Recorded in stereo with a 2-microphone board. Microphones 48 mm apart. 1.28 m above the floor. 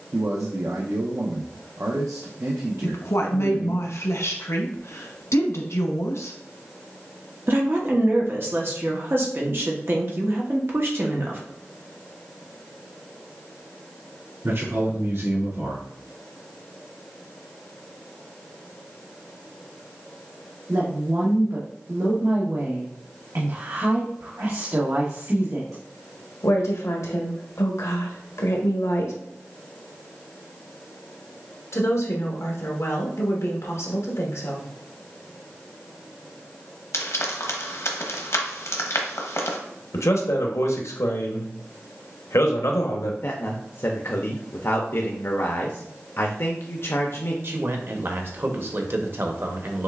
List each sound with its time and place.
0.1 s a man speaking: 80° right, 0.7 m
2.8 s a woman speaking: 70° left (ahead or behind), 1.0 m
7.5 s a woman speaking: 50° right (ahead or behind), 1.0 m
14.4 s a man speaking: 65° right (ahead or behind), 2.5 m
20.7 s a woman speaking: 85° right, 1.0 m
26.4 s a woman speaking: 85° left, 1.3 m
31.7 s a woman speaking: 75° left (ahead or behind), 1.3 m
36.9 s frying: 70° left (ahead or behind), 0.9 m
39.9 s a man speaking: 80° left, 1.0 m
43.2 s a man speaking: 50° left (ahead or behind), 0.6 m
47.4 s a man speaking: 55° right (ahead or behind), 0.9 m